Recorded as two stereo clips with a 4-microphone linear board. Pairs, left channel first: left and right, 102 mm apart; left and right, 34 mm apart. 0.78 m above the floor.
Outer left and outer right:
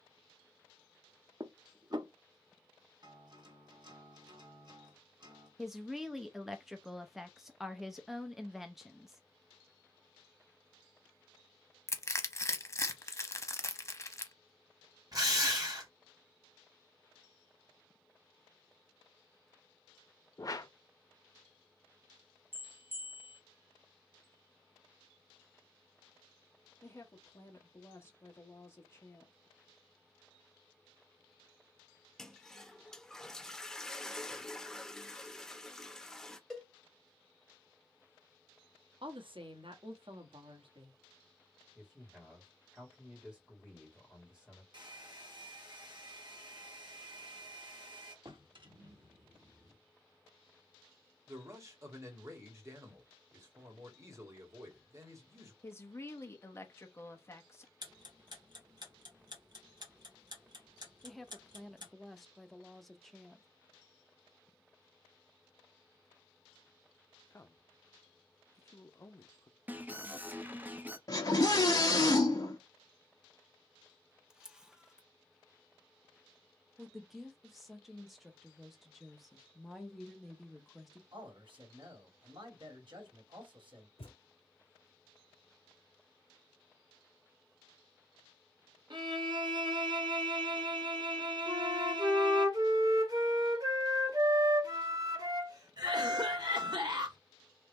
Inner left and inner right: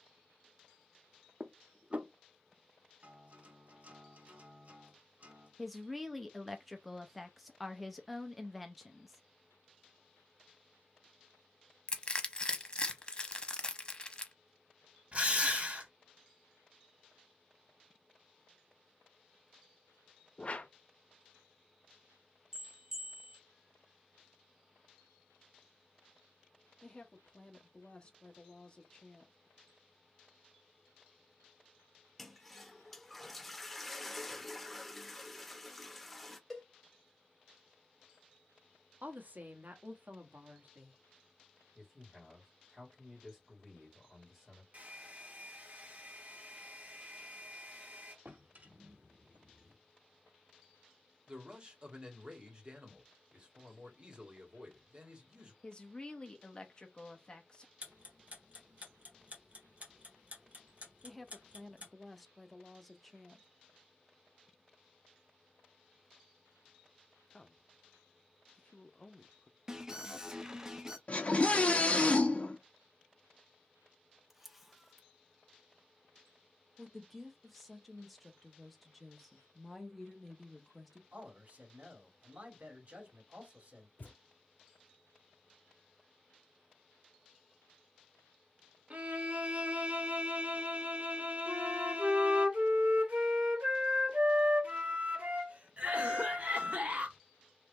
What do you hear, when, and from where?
1.4 s dishes clattering: 45° right (ahead or behind), 0.6 m
3.0 s a guitar: 50° right (ahead or behind), 2 m
5.6 s a woman speaking: 5° right (ahead or behind), 0.5 m
11.9 s crushing: 30° left (ahead or behind), 0.8 m
15.1 s a drill: 40° right (ahead or behind), 2 m
20.4 s a whoosh: 40° left (ahead or behind), 0.6 m
22.5 s a bell: 20° right (ahead or behind), 0.6 m
26.8 s a woman speaking: 25° left (ahead or behind), 1.3 m
32.2 s a toilet flushing: 5° left (ahead or behind), 0.6 m
36.5 s a cowbell: 5° left (ahead or behind), 1.8 m
39.0 s a woman speaking: 65° right (ahead or behind), 1.0 m
41.8 s a man speaking: 10° right (ahead or behind), 1.8 m
44.7 s a hair dryer: 50° right (ahead or behind), 1.5 m
48.2 s a drawer: 55° right (ahead or behind), 1.1 m
51.3 s a man speaking: 30° right (ahead or behind), 1.9 m
55.6 s a woman speaking: 25° left (ahead or behind), 0.9 m
57.8 s ticking: 50° right (ahead or behind), 1.4 m
61.0 s a woman speaking: centre (ahead or behind), 0.5 m
67.3 s a man speaking: 30° left (ahead or behind), 0.6 m
69.7 s an alarm: 20° right (ahead or behind), 0.6 m
71.1 s a scream: 40° left (ahead or behind), 1.1 m
74.3 s a camera shutter: 5° right (ahead or behind), 0.6 m
76.8 s a woman speaking: centre (ahead or behind), 1.0 m
81.1 s a man speaking: 55° right (ahead or behind), 2.5 m
84.0 s a thud: 75° left (ahead or behind), 1.2 m
88.9 s a violin: 50° right (ahead or behind), 0.8 m
91.5 s a flute: 40° right (ahead or behind), 1.6 m
95.8 s a cough: 50° right (ahead or behind), 1.7 m